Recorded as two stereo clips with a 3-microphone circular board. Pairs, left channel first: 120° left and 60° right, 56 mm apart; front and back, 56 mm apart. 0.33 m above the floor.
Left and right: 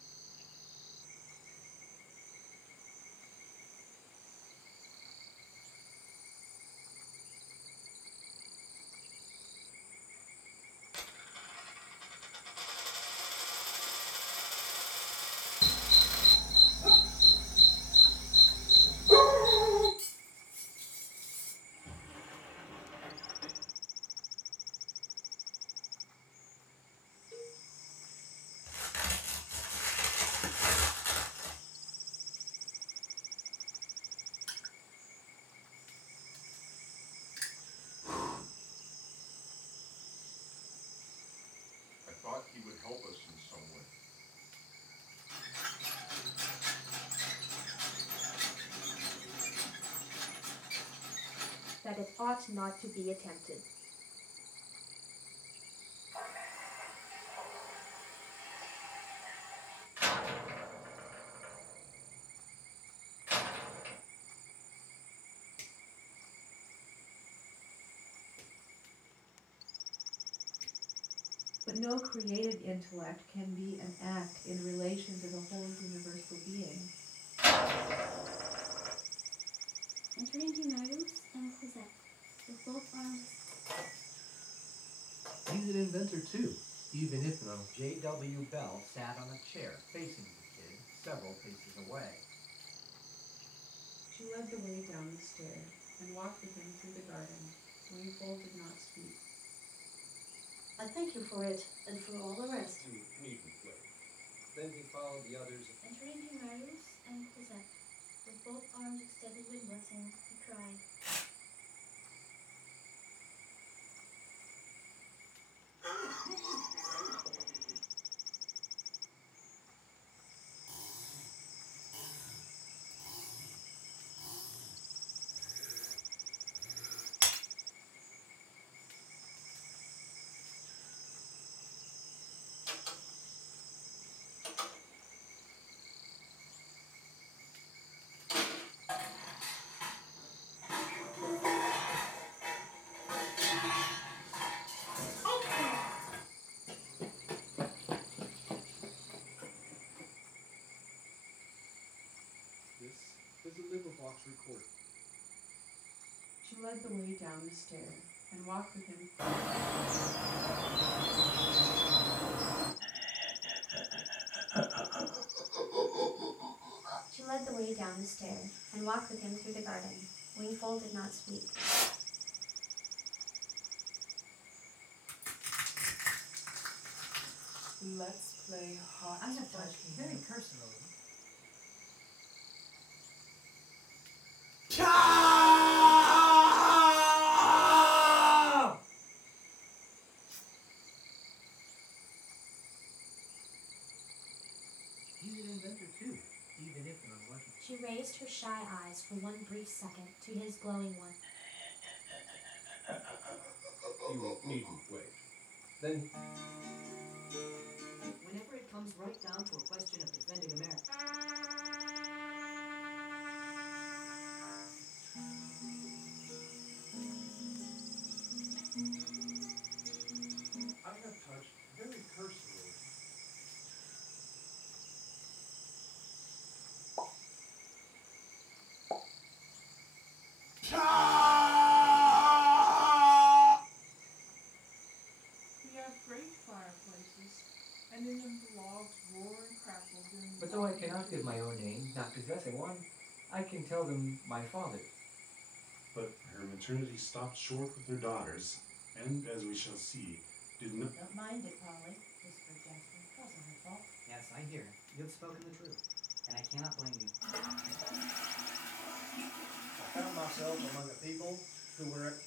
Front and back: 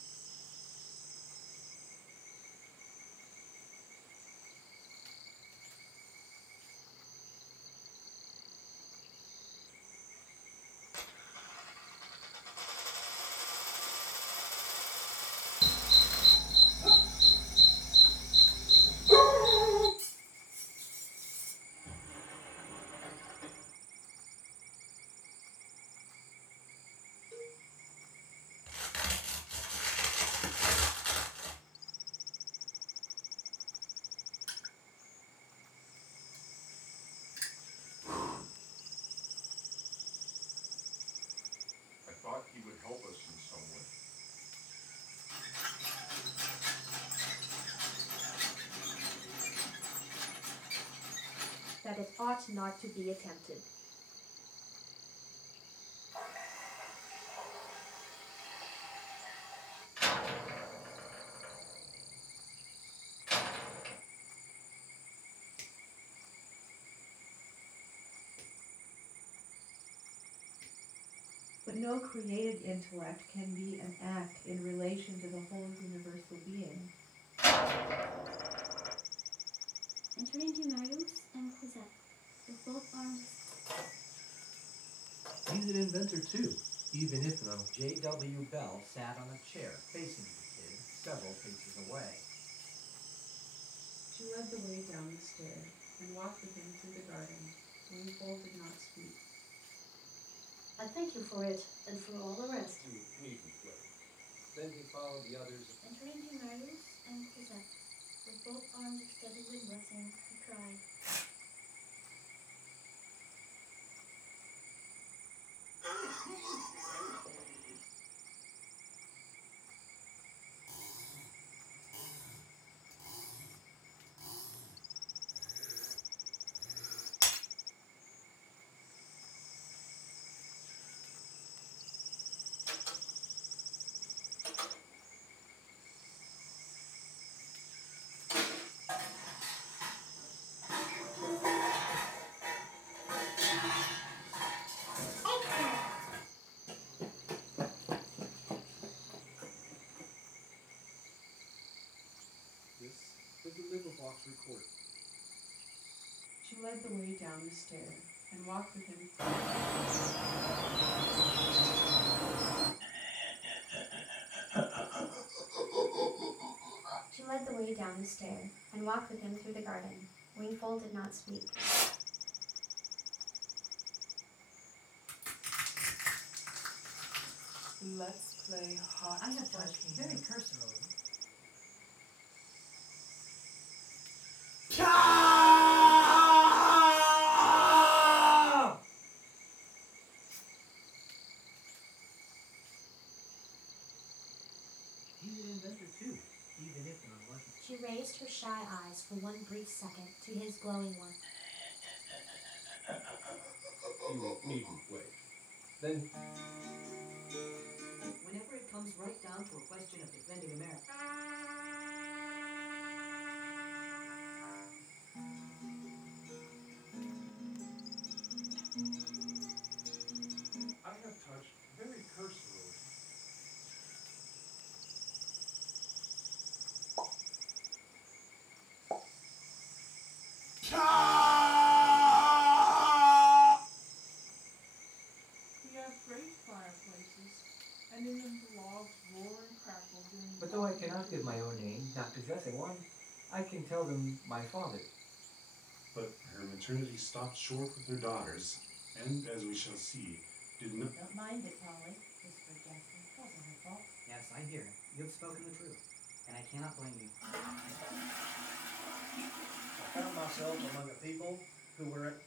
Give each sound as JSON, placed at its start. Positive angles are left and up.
{"t": 10.9, "sound": "a dropped coin", "azimuth_deg": 25, "distance_m": 0.8}
{"t": 15.6, "sound": "a dog barking", "azimuth_deg": -95, "distance_m": 1.6}
{"t": 20.0, "sound": "cutlery clinking", "azimuth_deg": 175, "distance_m": 0.9}
{"t": 21.6, "sound": "a sliding door", "azimuth_deg": 5, "distance_m": 1.2}
{"t": 27.3, "sound": "a cowbell", "azimuth_deg": -90, "distance_m": 1.6}
{"t": 28.7, "sound": "a crack", "azimuth_deg": 75, "distance_m": 0.8}
{"t": 34.5, "sound": "crushing", "azimuth_deg": -160, "distance_m": 1.5}
{"t": 38.0, "sound": "breathing", "azimuth_deg": -150, "distance_m": 1.1}
{"t": 42.1, "sound": "a man speaking", "azimuth_deg": 5, "distance_m": 1.0}
{"t": 45.3, "sound": "a squeak", "azimuth_deg": -125, "distance_m": 1.1}
{"t": 51.8, "sound": "a woman speaking", "azimuth_deg": -105, "distance_m": 1.1}
{"t": 56.1, "sound": "a running tap", "azimuth_deg": -85, "distance_m": 0.9}
{"t": 60.0, "sound": "a door slam", "azimuth_deg": -75, "distance_m": 0.9}
{"t": 65.6, "sound": "a finger snap", "azimuth_deg": 125, "distance_m": 0.9}
{"t": 71.7, "sound": "a woman speaking", "azimuth_deg": -175, "distance_m": 1.2}
{"t": 77.4, "sound": "a door slam", "azimuth_deg": -15, "distance_m": 1.0}
{"t": 80.2, "sound": "a woman speaking", "azimuth_deg": -130, "distance_m": 1.0}
{"t": 83.5, "sound": "a microwave", "azimuth_deg": 60, "distance_m": 0.7}
{"t": 85.5, "sound": "a man speaking", "azimuth_deg": -145, "distance_m": 1.2}
{"t": 87.7, "sound": "a man speaking", "azimuth_deg": -75, "distance_m": 1.1}
{"t": 94.1, "sound": "a woman speaking", "azimuth_deg": -175, "distance_m": 1.4}
{"t": 100.8, "sound": "a woman speaking", "azimuth_deg": -30, "distance_m": 1.3}
{"t": 102.8, "sound": "a man speaking", "azimuth_deg": 45, "distance_m": 1.0}
{"t": 105.8, "sound": "a woman speaking", "azimuth_deg": 165, "distance_m": 1.5}
{"t": 111.0, "sound": "tearing paper", "azimuth_deg": -160, "distance_m": 0.6}
{"t": 115.8, "sound": "a cough", "azimuth_deg": 105, "distance_m": 1.2}
{"t": 120.7, "sound": "cutlery clinking", "azimuth_deg": 0, "distance_m": 1.0}
{"t": 127.2, "sound": "breaking glass", "azimuth_deg": 0, "distance_m": 0.8}
{"t": 132.7, "sound": "a door slam", "azimuth_deg": -140, "distance_m": 1.5}
{"t": 138.9, "sound": "dishes clattering", "azimuth_deg": -170, "distance_m": 1.5}
{"t": 145.2, "sound": "a child speaking", "azimuth_deg": 105, "distance_m": 0.9}
{"t": 146.7, "sound": "running footsteps", "azimuth_deg": 145, "distance_m": 1.0}
{"t": 152.8, "sound": "a man speaking", "azimuth_deg": -110, "distance_m": 1.0}
{"t": 156.4, "sound": "a woman speaking", "azimuth_deg": -80, "distance_m": 1.7}
{"t": 159.2, "sound": "a bird", "azimuth_deg": -50, "distance_m": 1.2}
{"t": 162.8, "sound": "laughter", "azimuth_deg": -95, "distance_m": 2.0}
{"t": 167.1, "sound": "a woman speaking", "azimuth_deg": -145, "distance_m": 1.7}
{"t": 171.6, "sound": "a whoosh", "azimuth_deg": -130, "distance_m": 1.3}
{"t": 175.1, "sound": "crushing", "azimuth_deg": 125, "distance_m": 1.4}
{"t": 177.8, "sound": "a woman speaking", "azimuth_deg": -150, "distance_m": 1.2}
{"t": 179.2, "sound": "a man speaking", "azimuth_deg": -75, "distance_m": 1.8}
{"t": 184.7, "sound": "a scream", "azimuth_deg": 25, "distance_m": 0.9}
{"t": 190.3, "sound": "cutlery clinking", "azimuth_deg": 10, "distance_m": 1.1}
{"t": 195.2, "sound": "a man speaking", "azimuth_deg": -70, "distance_m": 1.9}
{"t": 197.6, "sound": "a woman speaking", "azimuth_deg": -135, "distance_m": 1.2}
{"t": 201.2, "sound": "laughter", "azimuth_deg": -95, "distance_m": 1.9}
{"t": 204.1, "sound": "a man speaking", "azimuth_deg": 135, "distance_m": 1.1}
{"t": 206.1, "sound": "a guitar", "azimuth_deg": -95, "distance_m": 1.5}
{"t": 208.2, "sound": "a man speaking", "azimuth_deg": 60, "distance_m": 1.0}
{"t": 210.9, "sound": "a trumpet", "azimuth_deg": 0, "distance_m": 1.9}
{"t": 215.1, "sound": "a guitar", "azimuth_deg": -95, "distance_m": 1.7}
{"t": 220.8, "sound": "a man speaking", "azimuth_deg": 90, "distance_m": 1.2}
{"t": 227.0, "sound": "a pop", "azimuth_deg": 145, "distance_m": 0.5}
{"t": 230.6, "sound": "a scream", "azimuth_deg": -95, "distance_m": 1.9}
{"t": 235.6, "sound": "a woman speaking", "azimuth_deg": 55, "distance_m": 1.4}
{"t": 240.4, "sound": "a man speaking", "azimuth_deg": -130, "distance_m": 1.2}
{"t": 245.9, "sound": "a man speaking", "azimuth_deg": 125, "distance_m": 1.1}
{"t": 250.9, "sound": "a woman speaking", "azimuth_deg": 155, "distance_m": 1.3}
{"t": 254.1, "sound": "a man speaking", "azimuth_deg": -55, "distance_m": 1.2}
{"t": 257.2, "sound": "a toilet flushing", "azimuth_deg": 145, "distance_m": 0.7}
{"t": 259.8, "sound": "a man speaking", "azimuth_deg": -100, "distance_m": 1.8}